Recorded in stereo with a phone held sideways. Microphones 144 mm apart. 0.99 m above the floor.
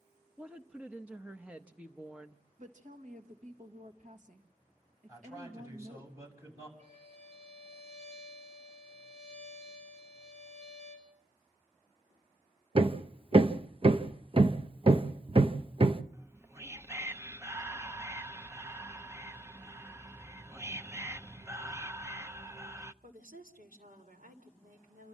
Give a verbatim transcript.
What had put it into her head to be born? But tell me of the people who are passing. If I tried to do knows... so, but could not. For the sisters, however, I could make no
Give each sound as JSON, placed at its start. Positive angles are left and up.
{"t": 0.4, "sound": "a woman speaking", "side_deg": -10, "distance_m": 0.7}
{"t": 2.6, "sound": "a woman speaking", "side_deg": -60, "distance_m": 1.4}
{"t": 5.1, "sound": "a man speaking", "side_deg": -20, "distance_m": 7.0}
{"t": 6.8, "sound": "a violin", "side_deg": -45, "distance_m": 6.0}
{"t": 12.8, "sound": "hammering", "side_deg": -40, "distance_m": 0.7}
{"t": 16.1, "sound": "whispering", "side_deg": -20, "distance_m": 0.8}
{"t": 23.0, "sound": "a woman speaking", "side_deg": -85, "distance_m": 3.0}